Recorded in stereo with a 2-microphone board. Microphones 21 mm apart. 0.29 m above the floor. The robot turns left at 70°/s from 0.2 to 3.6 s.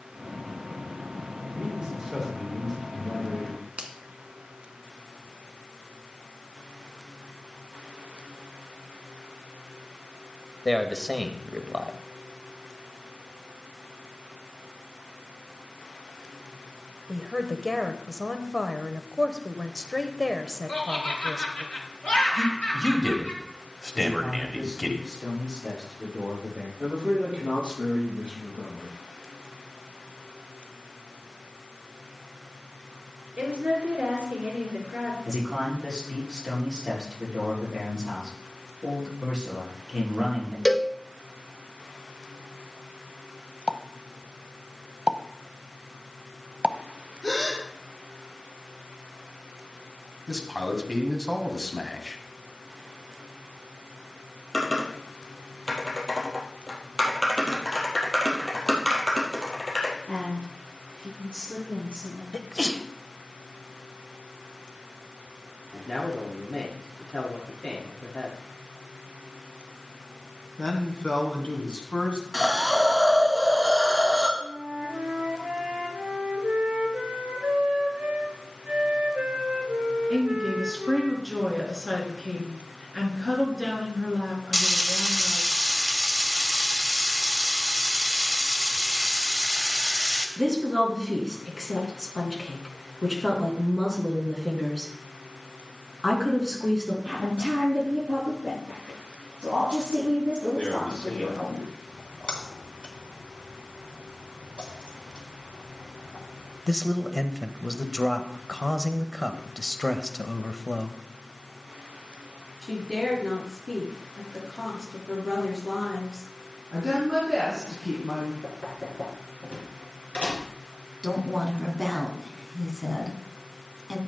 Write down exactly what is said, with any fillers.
To meet the success of the needs to evaluate They are the same, he replied. We heard the garret was on fire, and of course we went straight there, said Father briskly. You, you did it, stammered Andy, giddy. Stony steps to the door of the bank. I'm afraid I cannot spare you, Mister Montgomery. It was no good asking any of the crowd. As he climbed the steep, stony steps to the door of the Baron's house, old Ursula came running in. This pilot's beating us all to smash. And you can slip in something. Now it only remains to tell what became of her head. Then he fell into his first... Amy gave a scream of joy at the sight of Katie and cuddled down in her lap under the warm light. This was all the feast except sponge cake, which felt like muslin in the fingers. I could have squeezed them. I have time to be a public benefactor, so I'll just sit you this little spot for your home. This little infant was the drop causing the cup of distress to overflow. She dared not speak at the cost of her brothers' lives. I've done my best to keep my... Don't want to rebel, he said.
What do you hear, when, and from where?
1.5 s a man speaking: 120° right, 4 m; by 3.6 s 100° left, 4 m
3.8 s a finger snap: 65° right (ahead or behind), 2.0 m
10.7 s a man speaking: 5° right (ahead or behind), 1.0 m
17.1 s a woman speaking: 15° left (ahead or behind), 0.9 m
20.7 s laughter: 65° left (ahead or behind), 4 m
22.3 s a man speaking: 15° left (ahead or behind), 1.6 m
23.9 s a man speaking: 25° right (ahead or behind), 7.5 m
26.8 s a man speaking: 45° right (ahead or behind), 7 m
33.4 s a woman speaking: 70° right (ahead or behind), 4.5 m
35.2 s a man speaking: 30° right (ahead or behind), 6.5 m
40.6 s a cowbell: 20° left (ahead or behind), 0.7 m
43.7 s a pop: 55° right (ahead or behind), 0.7 m
47.2 s a gasp: 35° left (ahead or behind), 7.5 m
50.3 s a man speaking: 5° right (ahead or behind), 2 m
54.5 s typing on a keyboard: 15° left (ahead or behind), 3 m
60.1 s a woman speaking: 45° left (ahead or behind), 5 m
62.3 s a sneeze: 20° right (ahead or behind), 0.9 m
65.7 s a man speaking: 35° left (ahead or behind), 6.5 m
70.6 s a man speaking: 45° left (ahead or behind), 3 m
72.3 s a hiss: 5° left (ahead or behind), 1.7 m
74.4 s a flute: 60° right (ahead or behind), 3.5 m
80.1 s a woman speaking: 5° right (ahead or behind), 4.5 m
84.5 s frying: 10° right (ahead or behind), 1.4 m
90.4 s a woman speaking: 5° left (ahead or behind), 3.5 m
97.0 s a woman speaking: 55° right (ahead or behind), 7.5 m
100.5 s a man speaking: 50° left (ahead or behind), 6 m
101.9 s a splash: 60° left (ahead or behind), 3 m
106.7 s a man speaking: 30° left (ahead or behind), 1.0 m
112.6 s a woman speaking: 5° right (ahead or behind), 6 m
116.7 s a woman speaking: 20° right (ahead or behind), 4 m
118.4 s knocking: 70° left (ahead or behind), 3.5 m
121.0 s a woman speaking: 10° left (ahead or behind), 2.5 m